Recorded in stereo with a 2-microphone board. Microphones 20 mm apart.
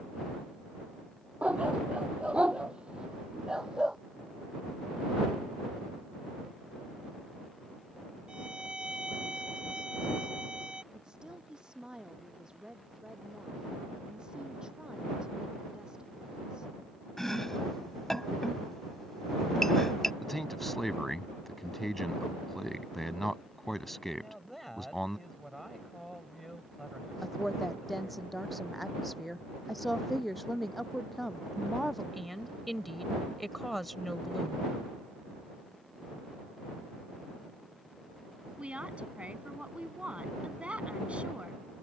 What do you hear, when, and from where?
1.4 s a dog barking: 75° right (ahead or behind); by 4.0 s 30° right (ahead or behind)
8.3 s a violin: 55° right (ahead or behind)
10.9 s a woman speaking: 35° right (ahead or behind)
17.2 s chopping: 15° left (ahead or behind)
20.2 s a man speaking: 10° left (ahead or behind)
24.2 s a man speaking: 5° left (ahead or behind)
27.2 s a woman speaking: 5° left (ahead or behind)
32.1 s a woman speaking: centre (ahead or behind)
38.6 s a woman speaking: 70° right (ahead or behind)